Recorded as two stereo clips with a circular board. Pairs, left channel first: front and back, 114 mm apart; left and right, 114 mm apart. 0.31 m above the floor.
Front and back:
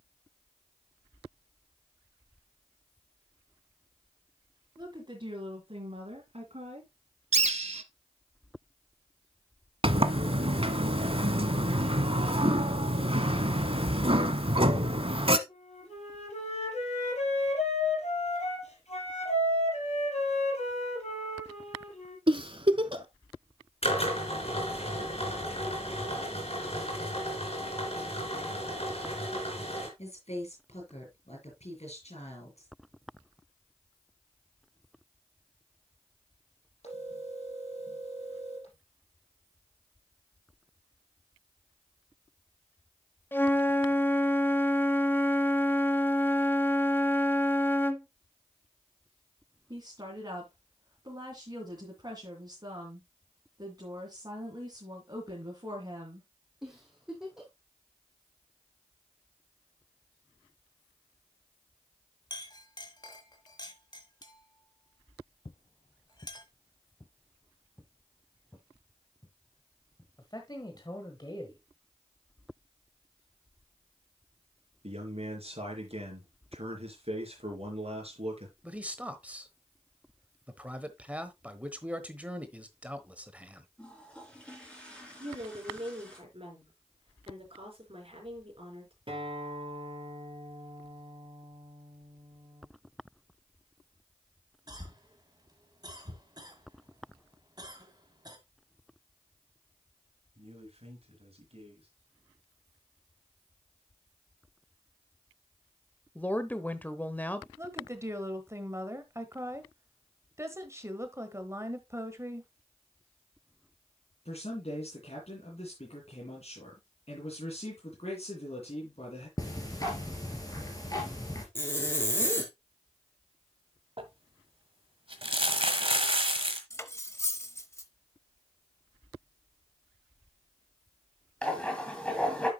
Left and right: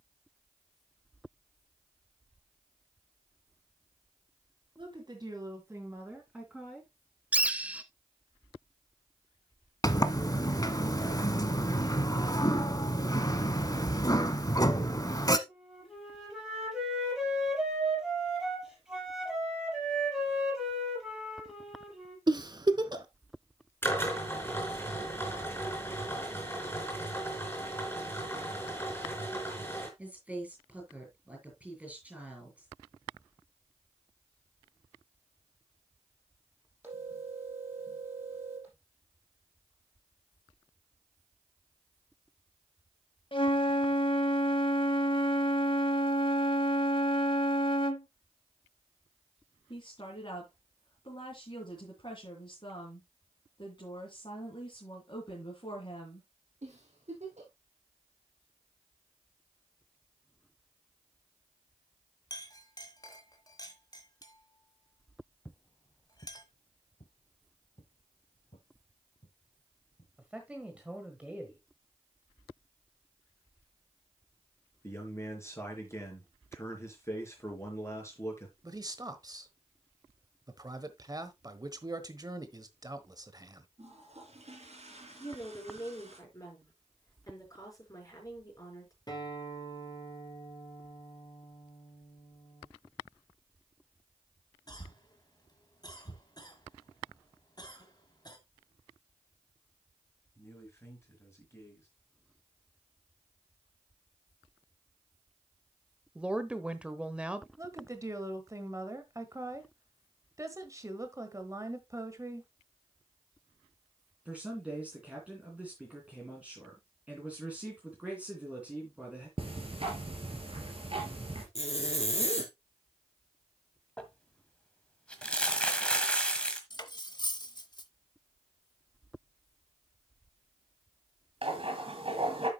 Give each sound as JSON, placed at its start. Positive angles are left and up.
{"t": 4.8, "sound": "a woman speaking", "azimuth_deg": -125, "distance_m": 2.5}
{"t": 7.3, "sound": "a bird", "azimuth_deg": -165, "distance_m": 0.7}
{"t": 9.8, "sound": "a sliding door", "azimuth_deg": 145, "distance_m": 0.8}
{"t": 15.5, "sound": "a flute", "azimuth_deg": -5, "distance_m": 5.0}
{"t": 22.3, "sound": "a giggle", "azimuth_deg": -140, "distance_m": 0.7}
{"t": 23.8, "sound": "a drill", "azimuth_deg": 20, "distance_m": 4.0}
{"t": 30.0, "sound": "a woman speaking", "azimuth_deg": -15, "distance_m": 6.0}
{"t": 36.8, "sound": "a phone ringing", "azimuth_deg": -20, "distance_m": 5.5}
{"t": 43.3, "sound": "a flute", "azimuth_deg": 70, "distance_m": 0.8}
{"t": 49.7, "sound": "a woman speaking", "azimuth_deg": 130, "distance_m": 2.5}
{"t": 56.6, "sound": "a giggle", "azimuth_deg": -95, "distance_m": 3.0}
{"t": 62.3, "sound": "a clink", "azimuth_deg": 40, "distance_m": 1.5}
{"t": 65.5, "sound": "footsteps", "azimuth_deg": 15, "distance_m": 0.5}
{"t": 70.2, "sound": "a man speaking", "azimuth_deg": -20, "distance_m": 1.3}
{"t": 74.8, "sound": "a man speaking", "azimuth_deg": 155, "distance_m": 4.0}
{"t": 78.6, "sound": "a man speaking", "azimuth_deg": -110, "distance_m": 1.1}
{"t": 83.8, "sound": "a toilet flushing", "azimuth_deg": -80, "distance_m": 3.5}
{"t": 85.2, "sound": "a woman speaking", "azimuth_deg": 150, "distance_m": 4.0}
{"t": 89.1, "sound": "a guitar", "azimuth_deg": 145, "distance_m": 4.0}
{"t": 94.7, "sound": "a cough", "azimuth_deg": 135, "distance_m": 2.5}
{"t": 100.3, "sound": "a man speaking", "azimuth_deg": 155, "distance_m": 5.0}
{"t": 106.2, "sound": "a woman speaking", "azimuth_deg": -35, "distance_m": 0.9}
{"t": 107.6, "sound": "a woman speaking", "azimuth_deg": -130, "distance_m": 1.4}
{"t": 114.2, "sound": "a man speaking", "azimuth_deg": -15, "distance_m": 3.0}
{"t": 119.4, "sound": "ticking", "azimuth_deg": -55, "distance_m": 3.5}
{"t": 121.5, "sound": "a zipper", "azimuth_deg": 70, "distance_m": 2.5}
{"t": 124.0, "sound": "crumpling", "azimuth_deg": 170, "distance_m": 1.5}
{"t": 126.7, "sound": "cutlery clinking", "azimuth_deg": 55, "distance_m": 0.7}
{"t": 131.4, "sound": "writing", "azimuth_deg": -80, "distance_m": 2.0}